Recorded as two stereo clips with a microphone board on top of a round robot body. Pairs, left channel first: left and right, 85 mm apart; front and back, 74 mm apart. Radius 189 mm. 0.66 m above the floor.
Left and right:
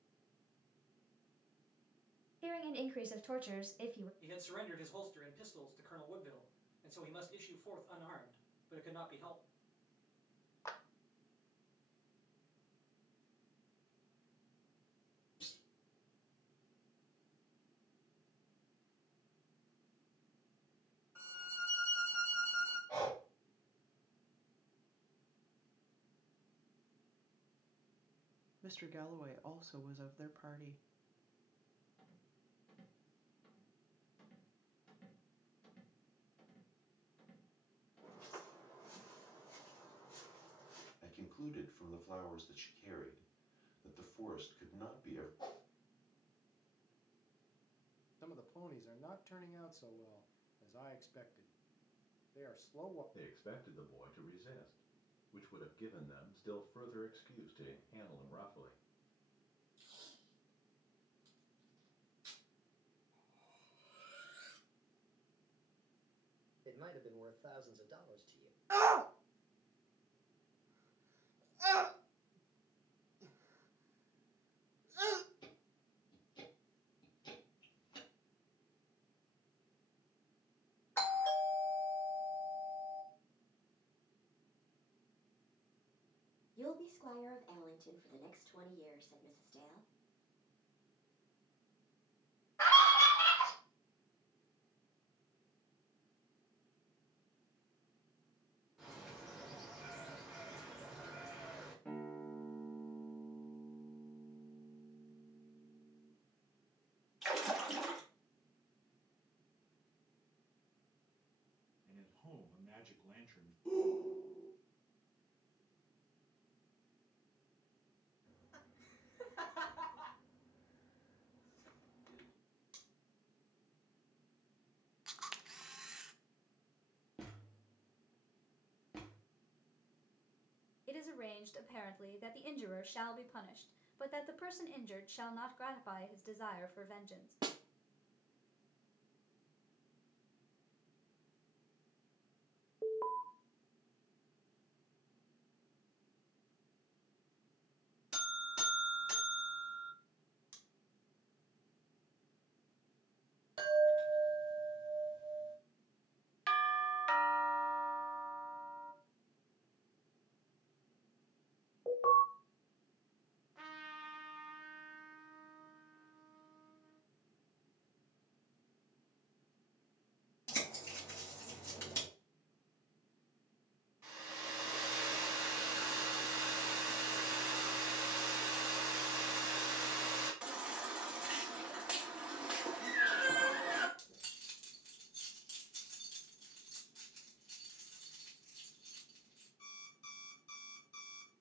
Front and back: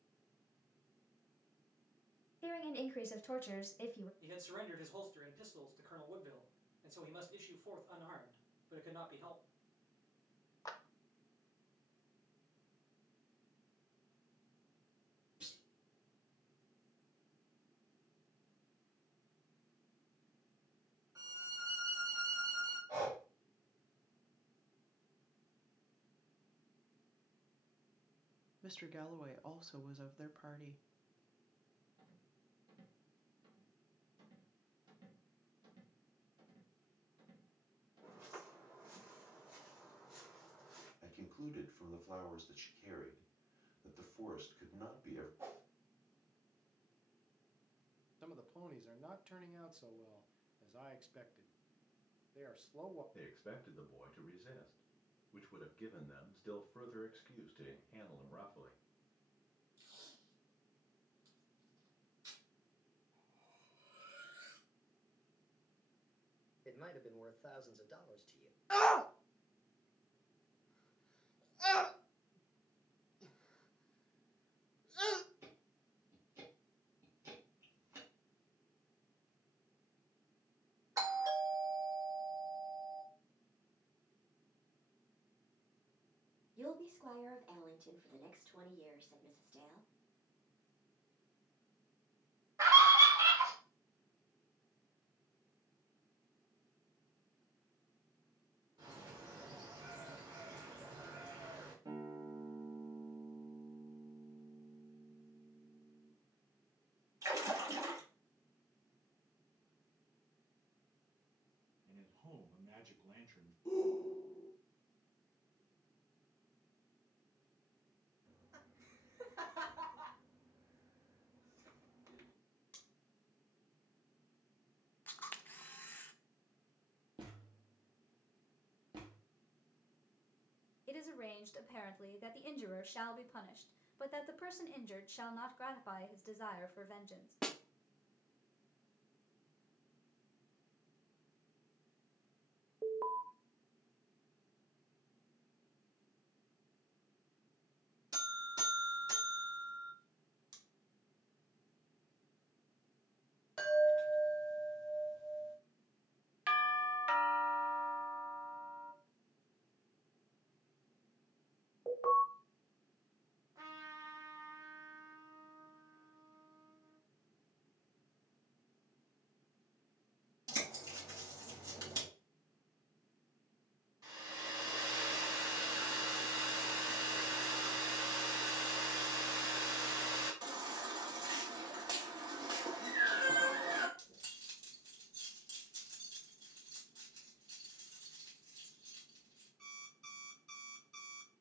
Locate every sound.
2.4 s a woman speaking: 25° right, 0.9 m
4.2 s a man speaking: 160° left, 2.5 m
10.7 s a clap: 35° left, 0.6 m
15.4 s a clunk: 105° left, 1.3 m
21.1 s a violin: 155° left, 2.5 m
22.9 s breathing: 150° left, 2.5 m
28.6 s a woman speaking: 115° right, 0.7 m
32.0 s a rattle: 170° left, 1.0 m
38.0 s footsteps: 135° left, 2.5 m; by 40.9 s 70° left, 1.7 m
41.0 s a man speaking: 140° left, 2.5 m
45.4 s a whoosh: 125° left, 0.7 m
48.2 s a man speaking: 110° left, 0.8 m
53.1 s a man speaking: 70° left, 1.0 m
59.8 s tape being pulled: 145° right, 0.9 m
63.1 s cutlery clinking: 165° left, 2.5 m
66.7 s a man speaking: 80° right, 0.8 m
68.7 s a shout: 70° right, 0.6 m
75.4 s ticking: 125° left, 1.1 m
81.0 s a doorbell: 150° left, 2.0 m
86.6 s a woman speaking: 115° left, 2.5 m
92.6 s a scream: 145° left, 2 m
98.8 s a bird: 175° right, 1.6 m
101.8 s a guitar: 170° left, 1.1 m
107.2 s a splash: 175° right, 1.6 m
111.9 s a man speaking: 170° right, 2 m
113.7 s a shout: 25° left, 0.7 m
118.2 s laughter: 150° left, 1.9 m
122.7 s scissors: 65° right, 0.6 m
125.1 s a camera shutter: 10° right, 0.6 m
127.2 s a thud: 175° left, 0.6 m
130.9 s a woman speaking: 40° left, 0.7 m
137.4 s a snare drum: 80° right, 0.5 m
142.8 s an alarm: 140° left, 0.6 m
148.1 s a buzzer: 170° right, 2.5 m
150.5 s scissors: 155° right, 1.0 m
153.6 s a chime: 75° right, 0.7 m
156.5 s a doorbell: 150° left, 1.1 m
161.9 s an alarm: 80° left, 1.7 m
163.6 s a trumpet: 170° right, 1.1 m
170.5 s a bird: 150° left, 2.0 m
174.0 s a hair dryer: 155° right, 1.1 m
180.4 s a baby crying: 165° right, 0.8 m
184.0 s keys jangling: straight behind, 1.9 m
189.6 s an alarm clock: 80° left, 1.4 m